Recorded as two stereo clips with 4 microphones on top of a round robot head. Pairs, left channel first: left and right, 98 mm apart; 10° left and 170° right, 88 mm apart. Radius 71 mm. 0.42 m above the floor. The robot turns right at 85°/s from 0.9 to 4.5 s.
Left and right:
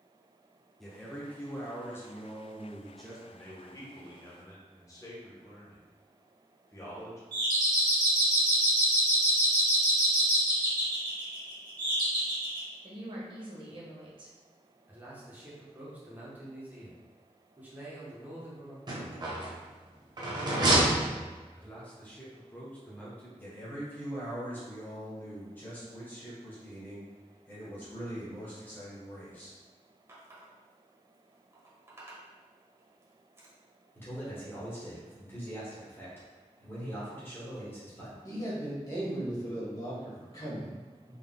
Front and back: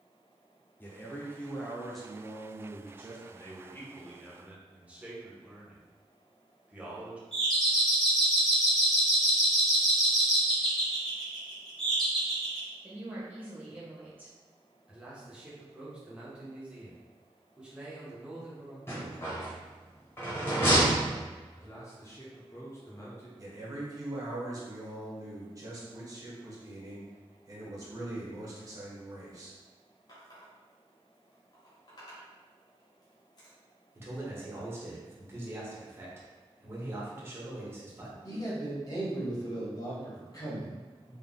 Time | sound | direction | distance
0.8 | a man speaking | 5° left | 0.7 m
3.3 | a man speaking | 20° left | 1.3 m
7.3 | a doorbell | 75° right | 1.9 m
12.8 | a woman speaking | 105° right | 1.3 m
14.9 | a man speaking | 115° right | 1.1 m
18.9 | a rattle | 55° right | 1.0 m
21.6 | a man speaking | 25° left | 1.1 m
23.4 | a man speaking | 160° left | 1.6 m
30.1 | a running tap | 30° right | 1.2 m
34.0 | a man speaking | 145° left | 1.6 m
38.2 | a man speaking | 45° left | 1.8 m